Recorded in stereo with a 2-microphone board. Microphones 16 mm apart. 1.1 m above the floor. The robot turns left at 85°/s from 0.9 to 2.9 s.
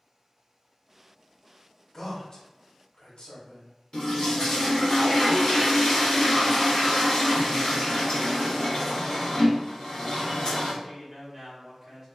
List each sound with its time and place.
1.9 s a man speaking: 25° left (ahead or behind), 1.0 m; by 3.7 s 55° left (ahead or behind), 1.0 m
3.9 s a toilet flushing: 35° left (ahead or behind), 1.2 m
10.8 s a man speaking: 15° right (ahead or behind), 1.2 m